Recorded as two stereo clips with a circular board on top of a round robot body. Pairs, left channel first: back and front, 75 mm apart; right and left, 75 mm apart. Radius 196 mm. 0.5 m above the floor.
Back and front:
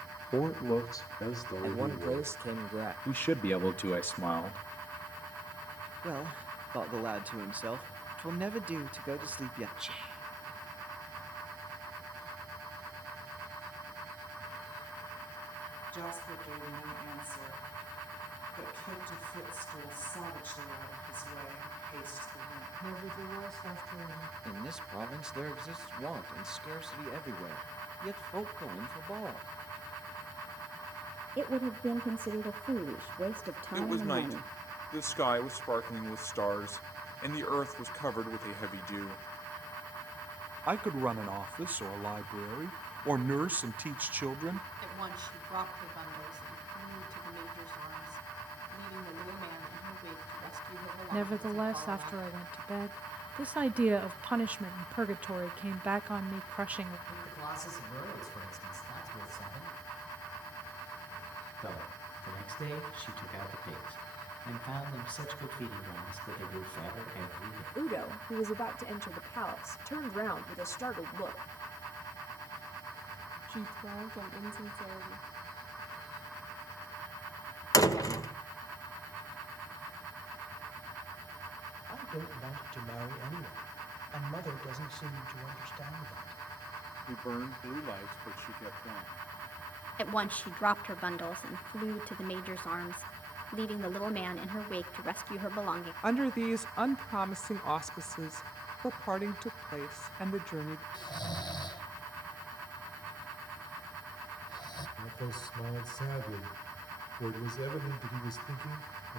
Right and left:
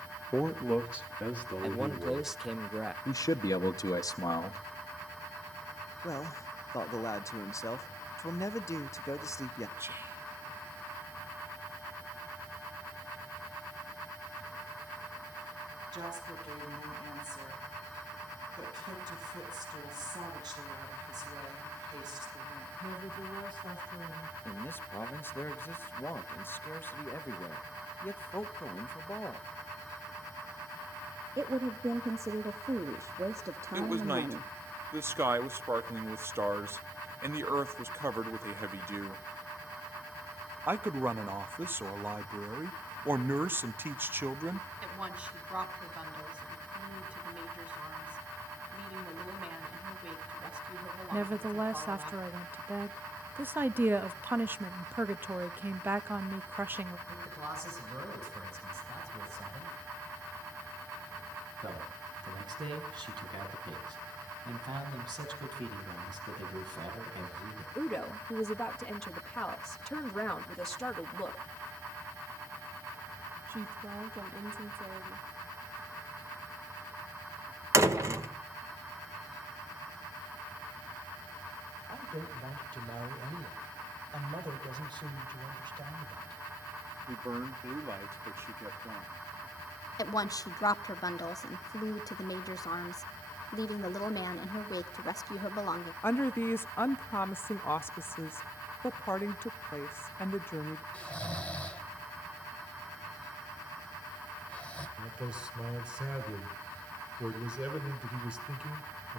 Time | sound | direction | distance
0.3 | a man speaking | straight behind | 1.2 m
1.6 | a man speaking | 10° left | 0.8 m
3.0 | a man speaking | 115° right | 1.0 m
6.0 | a man speaking | 60° right | 0.9 m
9.8 | whispering | 75° left | 0.7 m
15.9 | a woman speaking | 115° left | 7.5 m
22.8 | a woman speaking | 95° left | 5.5 m
24.4 | a man speaking | 70° right | 1.3 m
31.4 | a woman speaking | 55° left | 1.0 m
33.7 | a man speaking | 140° left | 1.0 m
40.7 | a man speaking | 50° left | 0.8 m
44.8 | a woman speaking | 20° left | 2.5 m
51.1 | a woman speaking | 55° left | 0.9 m
57.1 | a man speaking | 140° left | 7 m
61.6 | a man speaking | 110° left | 5.5 m
67.8 | a woman speaking | 170° right | 1.4 m
73.5 | a woman speaking | 45° left | 1.1 m
77.7 | a door slam | 140° left | 1.7 m
81.9 | a man speaking | 100° left | 3.5 m
87.1 | a man speaking | 135° left | 1.4 m
90.0 | a woman speaking | 115° right | 1.0 m
96.0 | a woman speaking | 105° right | 0.7 m
100.9 | snoring | 165° right | 1.5 m
105.0 | a man speaking | 165° left | 3 m